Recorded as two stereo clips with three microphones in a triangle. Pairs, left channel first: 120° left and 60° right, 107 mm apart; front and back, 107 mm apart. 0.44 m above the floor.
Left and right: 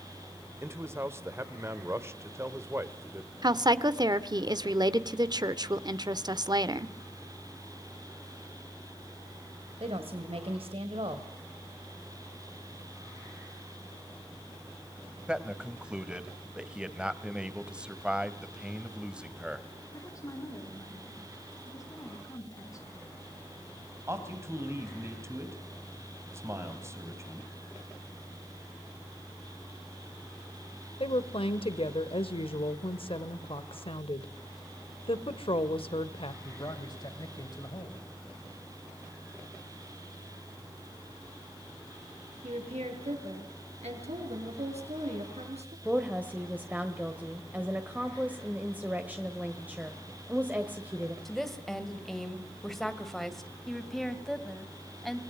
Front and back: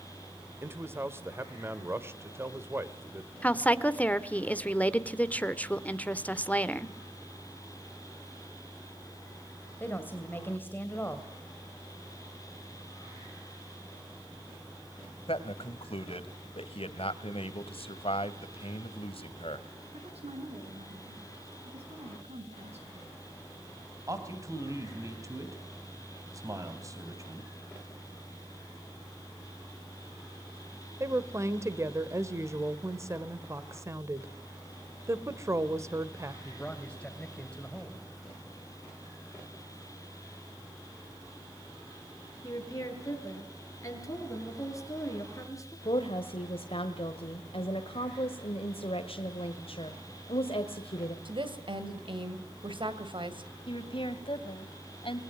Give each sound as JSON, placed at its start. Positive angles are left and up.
{"t": 0.6, "sound": "a man speaking", "azimuth_deg": -120, "distance_m": 1.4}
{"t": 3.4, "sound": "a woman speaking", "azimuth_deg": -70, "distance_m": 1.0}
{"t": 9.8, "sound": "a woman speaking", "azimuth_deg": -70, "distance_m": 2.0}
{"t": 15.3, "sound": "a man speaking", "azimuth_deg": 20, "distance_m": 1.8}
{"t": 19.9, "sound": "a woman speaking", "azimuth_deg": 180, "distance_m": 5.0}
{"t": 24.1, "sound": "a man speaking", "azimuth_deg": -125, "distance_m": 3.0}
{"t": 31.0, "sound": "a woman speaking", "azimuth_deg": 125, "distance_m": 1.3}
{"t": 36.5, "sound": "a man speaking", "azimuth_deg": 80, "distance_m": 3.0}
{"t": 42.4, "sound": "a woman speaking", "azimuth_deg": -60, "distance_m": 7.0}
{"t": 45.9, "sound": "a woman speaking", "azimuth_deg": 15, "distance_m": 1.6}
{"t": 51.2, "sound": "a woman speaking", "azimuth_deg": -150, "distance_m": 2.5}
{"t": 53.7, "sound": "a woman speaking", "azimuth_deg": 30, "distance_m": 2.5}